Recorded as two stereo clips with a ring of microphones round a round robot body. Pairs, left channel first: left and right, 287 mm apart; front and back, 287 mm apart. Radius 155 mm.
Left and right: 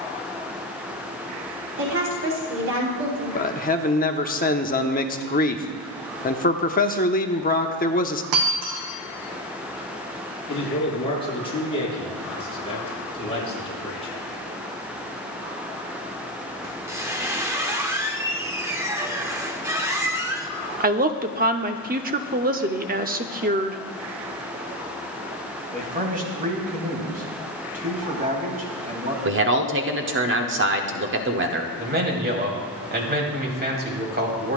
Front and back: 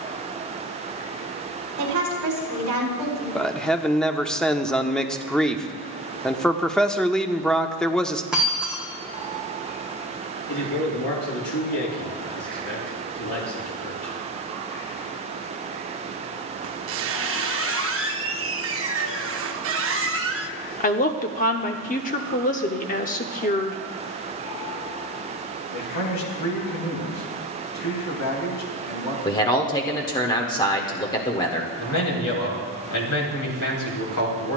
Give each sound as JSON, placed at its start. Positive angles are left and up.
{"t": 1.8, "sound": "a woman speaking", "azimuth_deg": -140, "distance_m": 4.0}
{"t": 3.4, "sound": "a man speaking", "azimuth_deg": 85, "distance_m": 0.8}
{"t": 8.3, "sound": "breaking glass", "azimuth_deg": -90, "distance_m": 3.5}
{"t": 10.5, "sound": "a man speaking", "azimuth_deg": 20, "distance_m": 6.5}
{"t": 16.6, "sound": "a squeak", "azimuth_deg": -170, "distance_m": 0.6}
{"t": 20.8, "sound": "a woman speaking", "azimuth_deg": -50, "distance_m": 0.8}
{"t": 25.7, "sound": "a man speaking", "azimuth_deg": -35, "distance_m": 3.5}
{"t": 29.2, "sound": "a man speaking", "azimuth_deg": -70, "distance_m": 1.3}
{"t": 31.8, "sound": "a man speaking", "azimuth_deg": -40, "distance_m": 3.5}